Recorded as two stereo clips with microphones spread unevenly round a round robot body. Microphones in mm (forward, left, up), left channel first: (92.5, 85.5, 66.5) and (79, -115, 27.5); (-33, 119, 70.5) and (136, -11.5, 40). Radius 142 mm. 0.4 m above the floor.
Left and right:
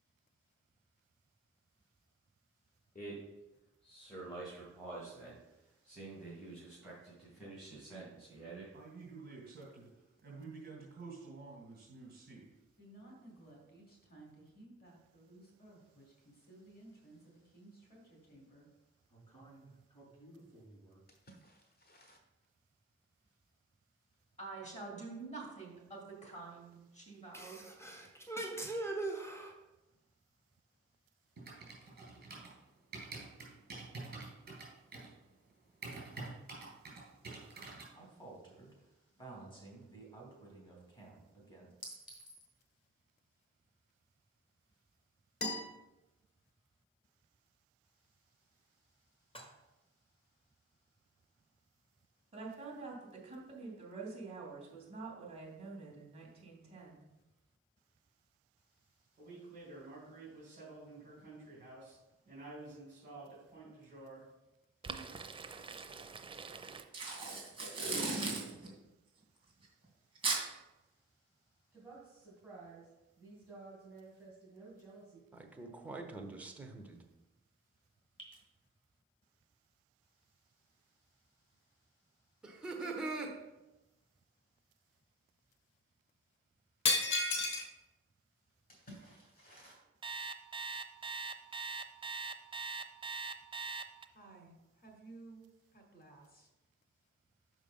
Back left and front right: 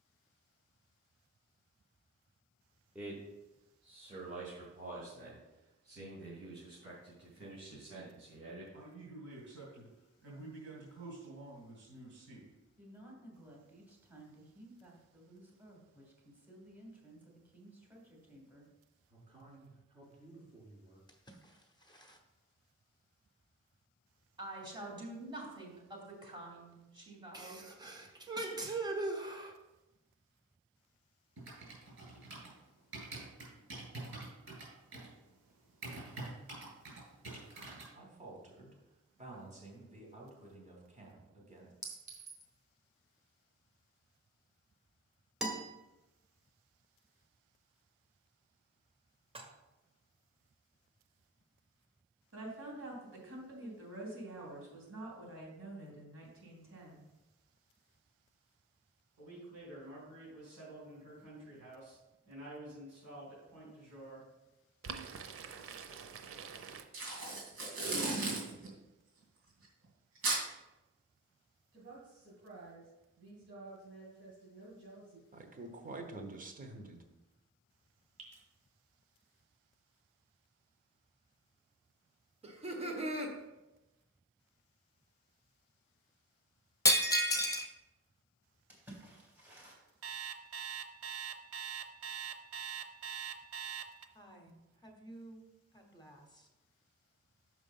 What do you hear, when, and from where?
3.0 s a man speaking: 40° left, 1.4 m; by 8.6 s 10° right, 4 m
8.7 s a man speaking: 65° right, 3 m
12.8 s a woman speaking: 40° left, 2.5 m
19.1 s a man speaking: 20° left, 4 m
21.1 s a splash: 70° left, 1.1 m
24.4 s a woman speaking: 30° left, 3 m
27.3 s a sneeze: straight ahead, 1.0 m
31.4 s typing on a keyboard: 60° right, 4 m
37.9 s a man speaking: 15° left, 3.5 m
41.8 s a clink: 35° left, 2.5 m
45.4 s a guitar: 45° left, 1.7 m
49.4 s dishes clattering: 20° left, 1.1 m
52.3 s a woman speaking: 40° right, 3 m
59.2 s a man speaking: 45° right, 4 m
64.8 s boiling: 30° right, 0.8 m
66.9 s tape being pulled: 30° right, 2.5 m
71.7 s a woman speaking: 15° right, 3 m
75.3 s a man speaking: 25° right, 1.1 m
78.2 s dripping: 20° left, 2.5 m
82.4 s laughter: 25° right, 1.3 m
86.8 s breaking glass: 70° left, 1.1 m
88.7 s a splash: 40° left, 3 m
90.0 s an alarm clock: 30° right, 0.7 m
94.2 s a woman speaking: 70° left, 1.5 m